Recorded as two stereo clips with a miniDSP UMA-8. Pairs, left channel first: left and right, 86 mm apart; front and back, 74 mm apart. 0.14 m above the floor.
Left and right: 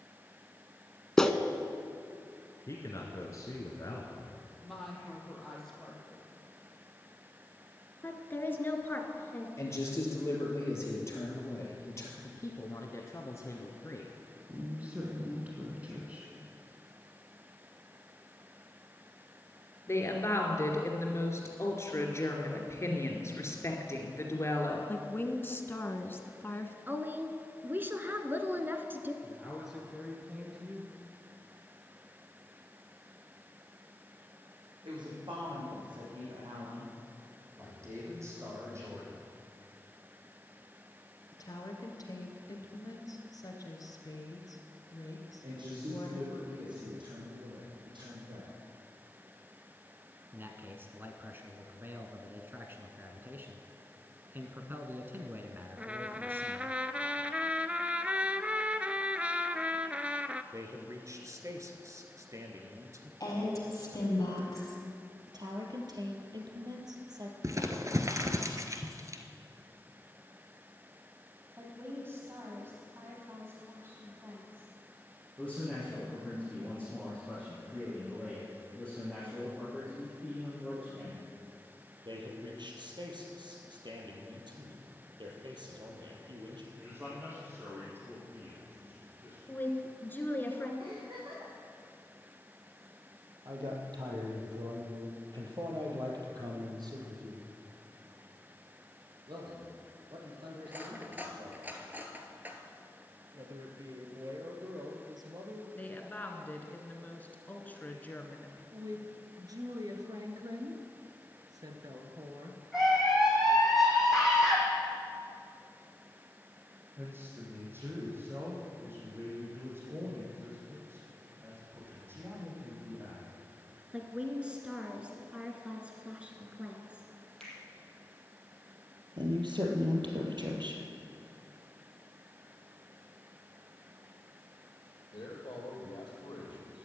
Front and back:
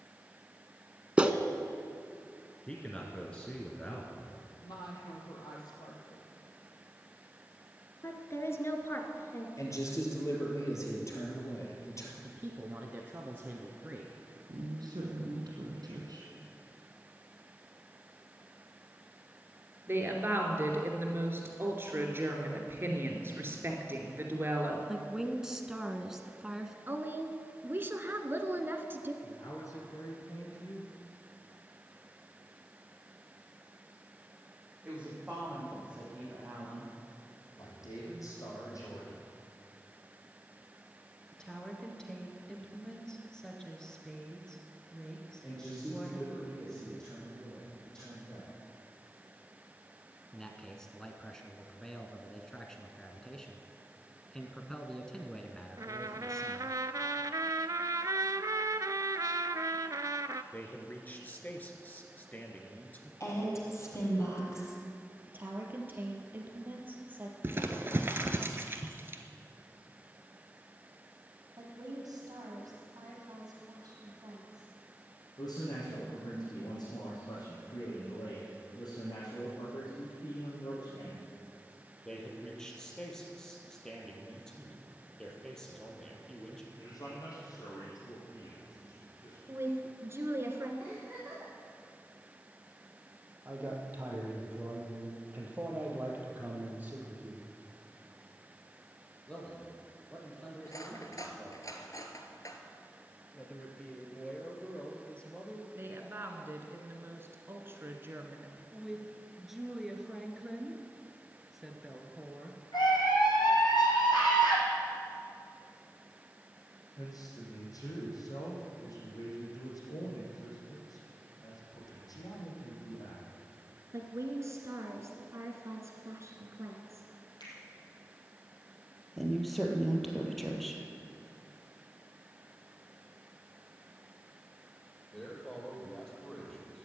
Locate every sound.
1.2 s a clap: 155° left, 0.9 m
2.7 s a man speaking: 70° left, 1.7 m
4.6 s a woman speaking: 5° left, 4 m
8.0 s a woman speaking: 35° left, 1.9 m
9.6 s a man speaking: 40° left, 4 m
12.2 s a man speaking: 130° left, 1.5 m
14.5 s a woman speaking: 160° right, 4.5 m
19.9 s a woman speaking: 135° left, 2.5 m
24.9 s a woman speaking: 110° left, 1.1 m
26.9 s a woman speaking: 140° right, 1.3 m
29.2 s a man speaking: 5° right, 2.5 m
34.8 s a woman speaking: 105° right, 6.5 m
37.6 s a man speaking: 35° right, 6.5 m
41.3 s a woman speaking: 80° left, 2.5 m
45.4 s a man speaking: 80° right, 4.5 m
50.3 s a man speaking: 70° right, 1.3 m
55.8 s a trumpet: 160° right, 0.5 m
60.5 s a man speaking: 55° right, 2 m
63.2 s a woman speaking: 45° left, 4.5 m
65.3 s a woman speaking: 120° right, 3 m
67.4 s crumpling: 130° right, 1.3 m
71.6 s a woman speaking: 150° right, 6.5 m
75.4 s a man speaking: 5° right, 5 m
82.0 s a man speaking: 80° right, 3.5 m
86.8 s a man speaking: 25° right, 5.5 m
89.5 s a woman speaking: 145° left, 1.9 m
90.8 s a giggle: 110° right, 5.5 m
93.5 s a man speaking: 115° right, 3.5 m
99.3 s a man speaking: 75° right, 4 m
100.7 s cutlery clinking: 25° right, 1.6 m
103.3 s a man speaking: 70° right, 2.5 m
105.8 s a woman speaking: 150° left, 1.8 m
108.7 s a woman speaking: 95° right, 1.9 m
112.7 s a scream: 5° right, 5.5 m
117.0 s a man speaking: 30° right, 5 m
123.9 s a woman speaking: 160° right, 1.7 m
127.4 s a finger snap: 5° left, 4.5 m
129.2 s a woman speaking: 90° right, 3 m
135.1 s a man speaking: 80° left, 4.5 m